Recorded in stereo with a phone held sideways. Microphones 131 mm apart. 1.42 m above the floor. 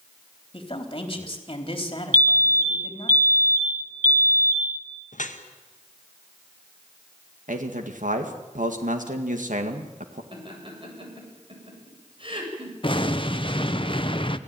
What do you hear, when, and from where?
0.5 s a man speaking: 40° left (ahead or behind), 4 m
2.1 s a fire alarm: 80° right, 4.5 m
5.1 s dripping: 75° left (ahead or behind), 1.3 m
7.5 s a man speaking: 80° right, 2 m
10.3 s laughter: 45° right (ahead or behind), 8 m
12.8 s an explosion: 40° left (ahead or behind), 0.9 m